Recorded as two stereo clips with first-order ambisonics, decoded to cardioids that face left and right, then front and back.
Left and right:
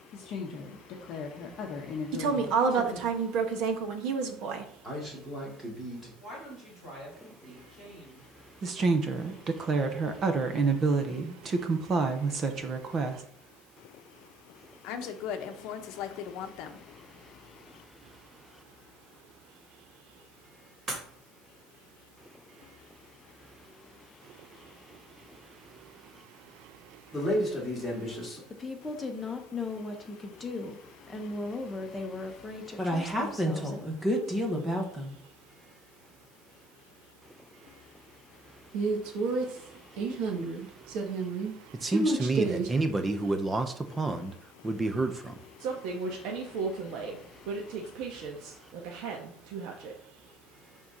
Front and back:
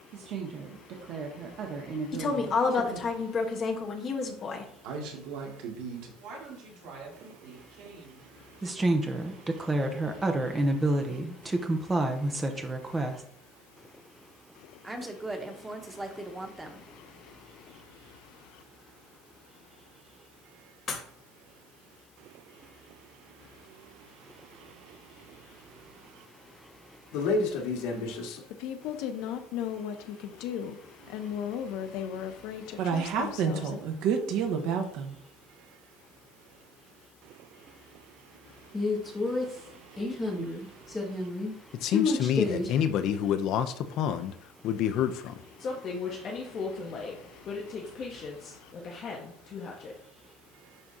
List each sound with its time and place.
0.1 s a woman speaking: 135° left, 0.9 m
2.1 s a woman speaking: 65° right, 1.2 m
4.8 s a man speaking: 170° right, 2 m
6.2 s a woman speaking: 155° right, 3.5 m
8.6 s a woman speaking: 115° right, 0.6 m
14.8 s a woman speaking: 100° left, 0.8 m
20.9 s breaking glass: 35° right, 1.7 m
27.1 s a man speaking: 5° left, 1.6 m
28.5 s a woman speaking: 10° left, 0.8 m
32.8 s a woman speaking: 170° right, 1.0 m
38.7 s a woman speaking: 80° right, 1.5 m
41.7 s a man speaking: 15° right, 0.5 m
45.6 s a woman speaking: 60° right, 0.9 m